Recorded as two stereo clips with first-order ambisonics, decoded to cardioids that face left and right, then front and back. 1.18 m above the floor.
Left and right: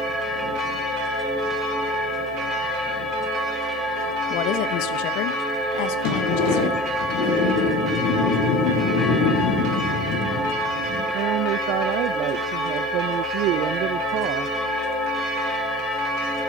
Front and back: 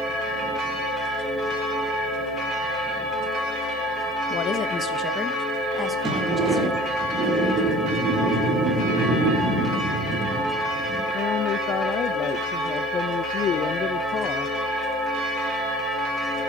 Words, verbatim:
What is it, Mister Shepard? Ask for languages. I only thought I'd like to have been with you and little Paul.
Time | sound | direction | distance
4.3 | a woman speaking | 55° left | 1.4 m
6.0 | a sliding door | 110° left | 7 m
11.1 | a woman speaking | 55° right | 0.5 m